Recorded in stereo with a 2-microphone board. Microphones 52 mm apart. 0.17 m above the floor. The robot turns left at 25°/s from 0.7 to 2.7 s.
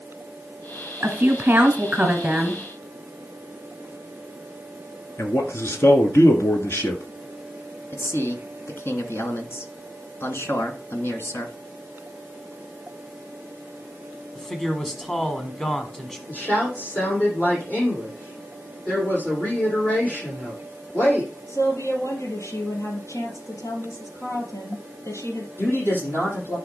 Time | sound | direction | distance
1.0 | a woman speaking | 120° right | 1.8 m
5.2 | a man speaking | 55° left (ahead or behind) | 1.8 m
7.9 | a man speaking | 50° left (ahead or behind) | 1.6 m
14.3 | a man speaking | 10° left (ahead or behind) | 1.3 m
16.3 | a woman speaking | 35° left (ahead or behind) | 7.5 m
21.5 | a woman speaking | 70° left (ahead or behind) | 3.5 m
25.6 | a man speaking | 45° left (ahead or behind) | 5.5 m